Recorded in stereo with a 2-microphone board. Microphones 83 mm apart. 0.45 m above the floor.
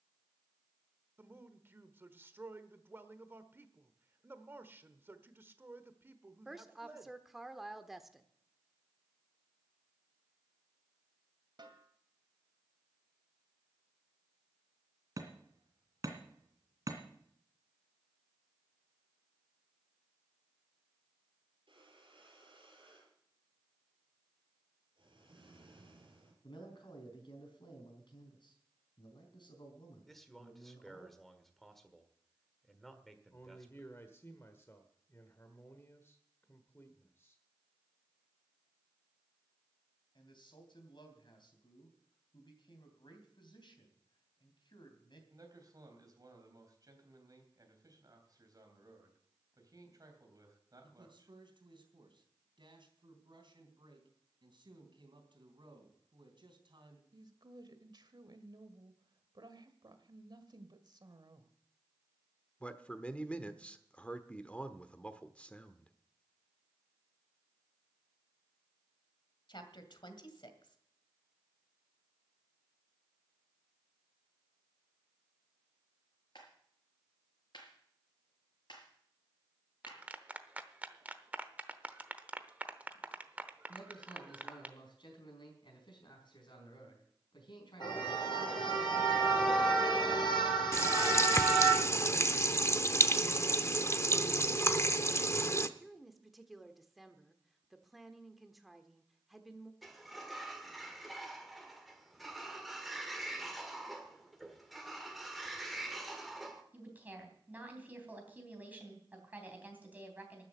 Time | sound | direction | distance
1.2 | a man speaking | 25° right (ahead or behind) | 1.1 m
6.5 | a woman speaking | 5° right (ahead or behind) | 0.9 m
11.6 | a snare drum | 65° right (ahead or behind) | 2.5 m
15.2 | hammering | 45° right (ahead or behind) | 2 m
21.7 | breathing | 85° right | 5.5 m
26.4 | a man speaking | 75° left (ahead or behind) | 4 m
30.1 | a man speaking | 5° left (ahead or behind) | 1.5 m
33.3 | a man speaking | 30° left (ahead or behind) | 1.2 m
40.1 | a man speaking | 70° left (ahead or behind) | 3 m
45.3 | a man speaking | 45° right (ahead or behind) | 3.5 m
50.8 | a man speaking | 70° right (ahead or behind) | 3 m
57.1 | a woman speaking | 60° right (ahead or behind) | 1.6 m
62.6 | a man speaking | 15° left (ahead or behind) | 1.0 m
69.5 | a woman speaking | 70° left (ahead or behind) | 1.9 m
76.3 | a clap | 60° left (ahead or behind) | 5.5 m
79.8 | a clap | 15° right (ahead or behind) | 0.9 m
83.7 | a man speaking | 70° left (ahead or behind) | 4.5 m
87.8 | a car horn | 65° left (ahead or behind) | 6 m
90.7 | a running tap | 35° left (ahead or behind) | 0.6 m
95.8 | a woman speaking | centre (ahead or behind) | 1.3 m
99.8 | a sliding door | centre (ahead or behind) | 1.7 m
106.7 | a woman speaking | 20° right (ahead or behind) | 3.5 m